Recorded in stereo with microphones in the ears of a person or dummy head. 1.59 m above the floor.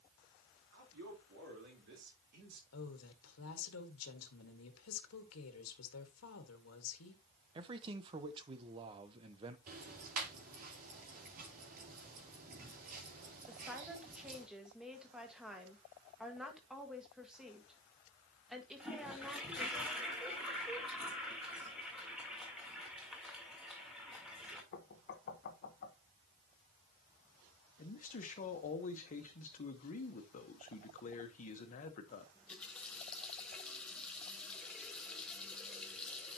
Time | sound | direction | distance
0.7 | a man speaking | 80° right | 3.5 m
2.7 | a woman speaking | 85° left | 1.6 m
7.5 | a man speaking | 30° right (ahead or behind) | 1.0 m
9.7 | ticking | 50° right (ahead or behind) | 3 m
13.5 | a woman speaking | centre (ahead or behind) | 1.5 m
18.8 | a toilet flushing | centre (ahead or behind) | 1.9 m
24.7 | knocking | 60° left (ahead or behind) | 1.2 m
27.8 | a man speaking | 45° left (ahead or behind) | 1.1 m
32.4 | a running tap | 5° left (ahead or behind) | 1.2 m